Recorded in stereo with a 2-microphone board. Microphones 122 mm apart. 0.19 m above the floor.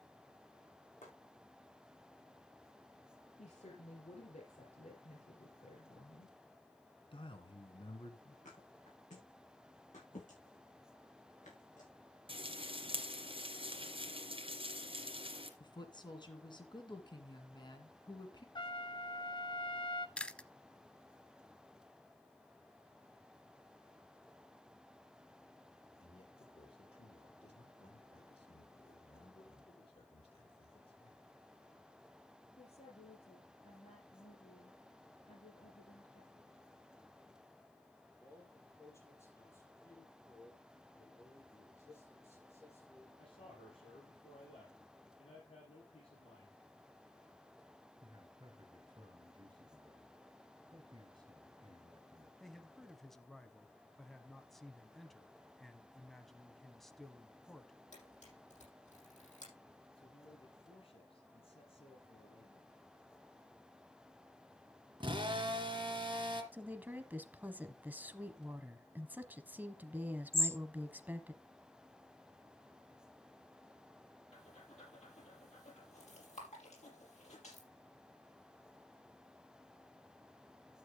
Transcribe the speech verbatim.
He certainly would have accepted it after the third one. Dial, you remembered? The foot soldier was a good-looking young man who appeared. They had heard of his arrival, but had not seen him enter, and imagining him still in port. So we ordered four ships and set sail for the lake. So they drank this pleasant, this sweet water, and such it seemed to be as might well be expected.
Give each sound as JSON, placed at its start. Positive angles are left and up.
{"t": 1.0, "sound": "chopping", "side_deg": 85, "distance_m": 7.0}
{"t": 3.4, "sound": "a woman speaking", "side_deg": 70, "distance_m": 3.5}
{"t": 7.1, "sound": "a man speaking", "side_deg": 45, "distance_m": 2.0}
{"t": 8.4, "sound": "a thud", "side_deg": 85, "distance_m": 8.0}
{"t": 12.3, "sound": "frying", "side_deg": -45, "distance_m": 3.0}
{"t": 15.6, "sound": "a woman speaking", "side_deg": 40, "distance_m": 2.5}
{"t": 18.6, "sound": "a trumpet", "side_deg": 40, "distance_m": 0.6}
{"t": 20.2, "sound": "chewing", "side_deg": 10, "distance_m": 0.6}
{"t": 26.0, "sound": "a man speaking", "side_deg": 55, "distance_m": 5.5}
{"t": 32.6, "sound": "a woman speaking", "side_deg": 55, "distance_m": 7.5}
{"t": 38.2, "sound": "a man speaking", "side_deg": 20, "distance_m": 6.5}
{"t": 43.2, "sound": "a man speaking", "side_deg": 55, "distance_m": 5.5}
{"t": 48.0, "sound": "a man speaking", "side_deg": -35, "distance_m": 3.0}
{"t": 52.4, "sound": "a man speaking", "side_deg": 0, "distance_m": 1.0}
{"t": 57.9, "sound": "a camera shutter", "side_deg": 70, "distance_m": 7.0}
{"t": 60.0, "sound": "a man speaking", "side_deg": 50, "distance_m": 5.5}
{"t": 65.0, "sound": "a drill", "side_deg": -40, "distance_m": 2.5}
{"t": 66.5, "sound": "a woman speaking", "side_deg": -15, "distance_m": 1.1}
{"t": 70.3, "sound": "a bird", "side_deg": -20, "distance_m": 0.7}
{"t": 74.3, "sound": "breathing", "side_deg": 65, "distance_m": 5.5}